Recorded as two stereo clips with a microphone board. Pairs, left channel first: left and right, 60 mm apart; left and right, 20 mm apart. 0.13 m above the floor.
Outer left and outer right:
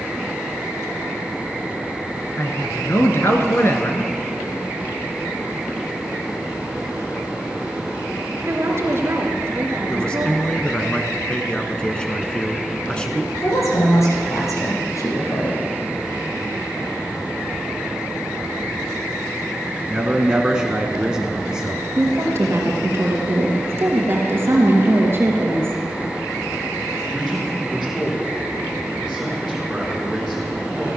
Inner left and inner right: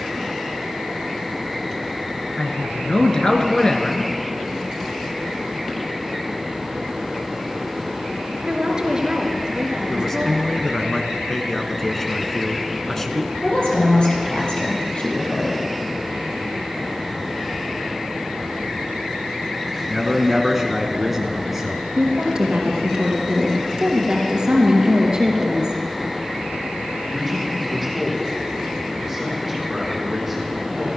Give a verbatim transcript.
I have no doubt whatever. If it was any way that I might have paid the obligation I feel I should be... There must have been lots of cats here. Keep it going. Never, never should I have risen on myself. We talked about it before the pool. What exactly Simon enjoyed children's? Reaching for the controls. Besides, you'd rather raise it from home.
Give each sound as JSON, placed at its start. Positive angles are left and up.
{"t": 2.4, "sound": "a man speaking", "side_deg": 45, "distance_m": 1.6}
{"t": 8.5, "sound": "a woman speaking", "side_deg": -45, "distance_m": 2.0}
{"t": 9.9, "sound": "a man speaking", "side_deg": 15, "distance_m": 1.2}
{"t": 13.4, "sound": "a woman speaking", "side_deg": 55, "distance_m": 4.0}
{"t": 19.9, "sound": "a man speaking", "side_deg": -15, "distance_m": 1.0}
{"t": 21.9, "sound": "a woman speaking", "side_deg": -40, "distance_m": 2.5}
{"t": 27.1, "sound": "a man speaking", "side_deg": -5, "distance_m": 5.0}